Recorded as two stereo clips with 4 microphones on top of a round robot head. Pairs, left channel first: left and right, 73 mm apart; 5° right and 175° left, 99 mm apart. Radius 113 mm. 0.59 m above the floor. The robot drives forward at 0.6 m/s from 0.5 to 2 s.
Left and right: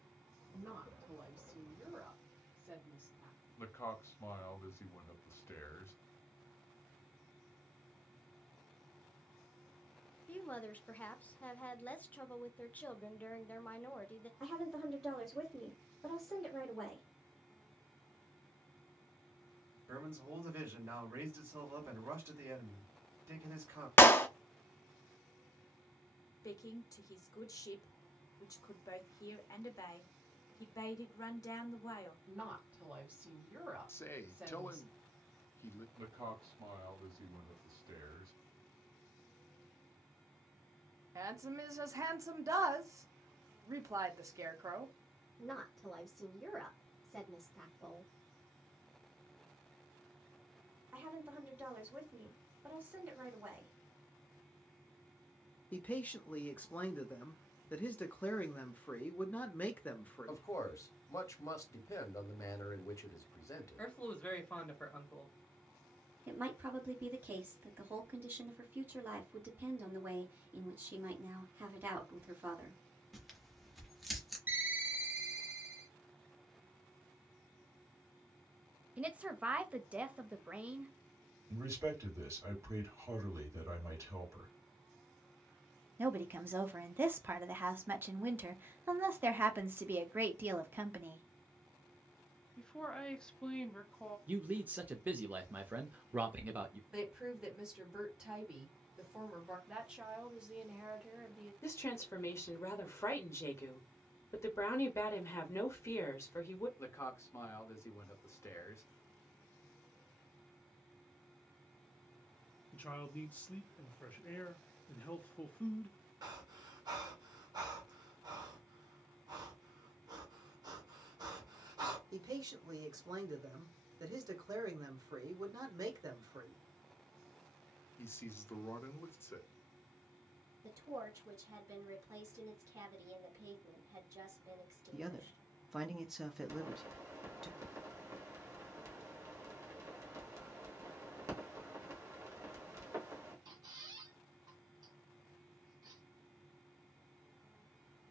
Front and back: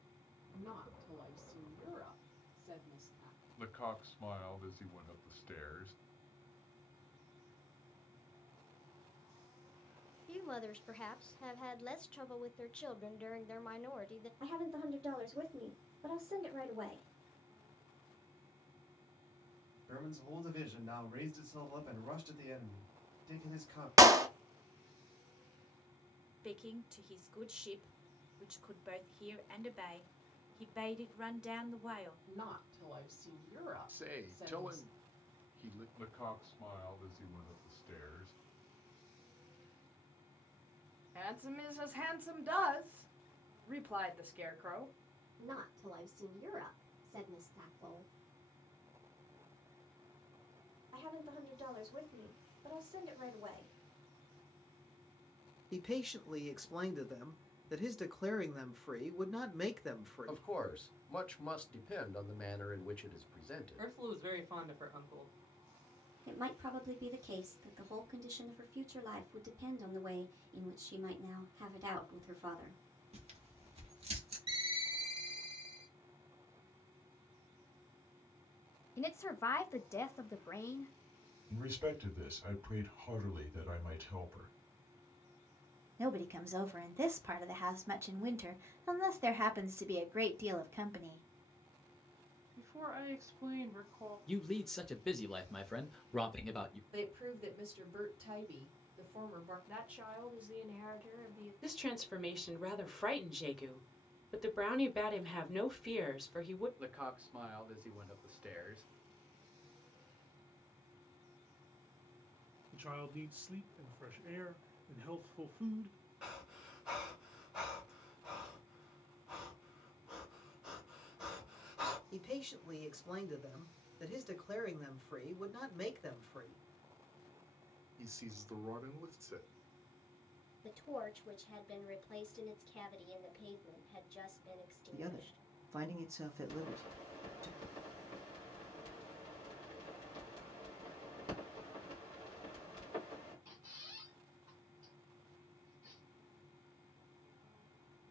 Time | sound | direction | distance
0.5 | a woman speaking | 110° right | 1.3 m
3.6 | a man speaking | 60° left | 0.7 m
10.3 | a woman speaking | 60° left | 0.6 m
14.4 | a woman speaking | straight behind | 1.4 m
19.9 | a man speaking | 140° right | 2 m
24.0 | a clap | 140° left | 0.6 m
26.4 | a woman speaking | 95° left | 0.8 m
32.3 | a woman speaking | 160° right | 1.8 m
33.9 | a man speaking | 115° left | 0.6 m
36.0 | a man speaking | 70° right | 1.7 m
41.1 | a woman speaking | 115° right | 0.8 m
45.4 | a woman speaking | straight behind | 1.0 m
50.9 | a woman speaking | 150° right | 1.7 m
55.7 | a man speaking | 90° left | 0.6 m
60.3 | a man speaking | 70° left | 0.8 m
63.8 | a man speaking | 155° left | 1.3 m
66.3 | a woman speaking | 140° right | 1.6 m
73.1 | tearing paper | straight behind | 1.0 m
74.5 | a ringtone | 155° right | 0.9 m
79.0 | a woman speaking | 35° right | 0.6 m
81.5 | a man speaking | 120° right | 2 m
86.0 | a woman speaking | 135° right | 0.7 m
92.6 | a woman speaking | 160° left | 0.8 m
94.3 | a man speaking | 85° right | 0.6 m
96.9 | a woman speaking | 165° right | 1.7 m
99.7 | a woman speaking | 135° right | 0.9 m
101.6 | a woman speaking | 90° left | 0.8 m
106.8 | a man speaking | 105° left | 0.8 m
112.7 | a man speaking | 125° left | 0.6 m
116.2 | breathing | 100° right | 1.2 m
122.1 | a man speaking | 95° right | 1.0 m
128.0 | a man speaking | 130° left | 0.7 m
130.6 | a woman speaking | 80° right | 1.7 m
134.9 | a man speaking | 170° right | 0.6 m
136.5 | a pop | 140° right | 1.4 m
143.4 | a squeak | 120° right | 0.9 m